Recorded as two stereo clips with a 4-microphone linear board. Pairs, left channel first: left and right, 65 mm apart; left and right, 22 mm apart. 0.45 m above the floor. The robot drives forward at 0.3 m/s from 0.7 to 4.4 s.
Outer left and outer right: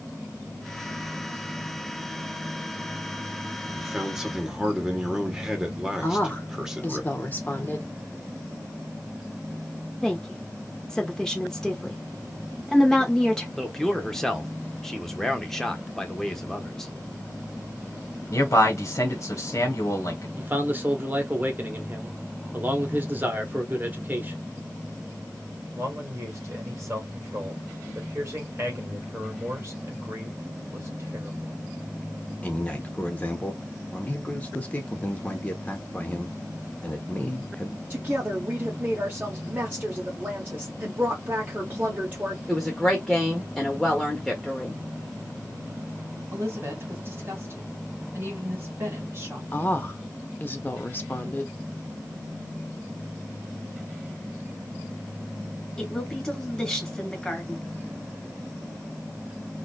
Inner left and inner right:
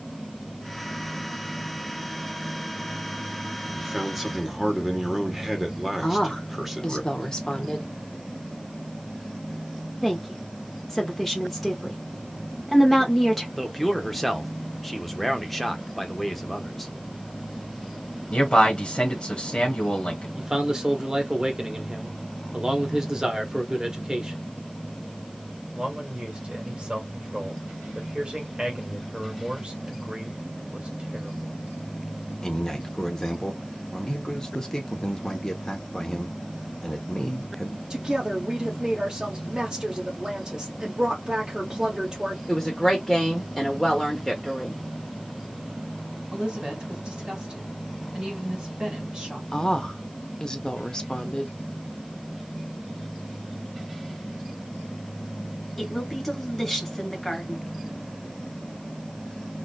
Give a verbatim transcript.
Found something harder than your own head at last, ah, cursed Isabel Ripper. responded. Thank you, said the fisherman stiffly, and the mountaineer turned. Though pure herself, she was rarely shocked by the ways of others. Nearby, descendants of Samuel Lincoln. He found the soldier life awakening in him, along with his desire for a good education. Long unused to any self-control, the piercing agony of her remorse and grief was terrible. Any night, for example, our neighbors, the Stapletons, might be attacked by him, and it made him... Together, we'd have made ourselves masters of Atlantis and brought back her plunder to our... It was a great gain and a well-earned victory. Elizabeth was disgusted, and even Miss Bennet was shocked. Ah, Isabel responded. It will be delicious in the garden.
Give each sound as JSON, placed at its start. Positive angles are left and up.
{"t": 3.7, "sound": "a man speaking", "side_deg": -10, "distance_m": 1.4}
{"t": 6.0, "sound": "a woman speaking", "side_deg": 30, "distance_m": 1.4}
{"t": 10.0, "sound": "a woman speaking", "side_deg": 10, "distance_m": 1.3}
{"t": 13.6, "sound": "a man speaking", "side_deg": 5, "distance_m": 0.8}
{"t": 18.3, "sound": "a man speaking", "side_deg": 45, "distance_m": 1.4}
{"t": 20.4, "sound": "a man speaking", "side_deg": -30, "distance_m": 1.1}
{"t": 25.8, "sound": "a man speaking", "side_deg": -35, "distance_m": 1.6}
{"t": 32.4, "sound": "a man speaking", "side_deg": 20, "distance_m": 1.1}
{"t": 37.9, "sound": "a woman speaking", "side_deg": -30, "distance_m": 1.0}
{"t": 42.5, "sound": "a woman speaking", "side_deg": 5, "distance_m": 1.0}
{"t": 46.3, "sound": "a woman speaking", "side_deg": -40, "distance_m": 2.0}
{"t": 49.5, "sound": "a woman speaking", "side_deg": 30, "distance_m": 0.8}
{"t": 55.8, "sound": "a woman speaking", "side_deg": 10, "distance_m": 2.0}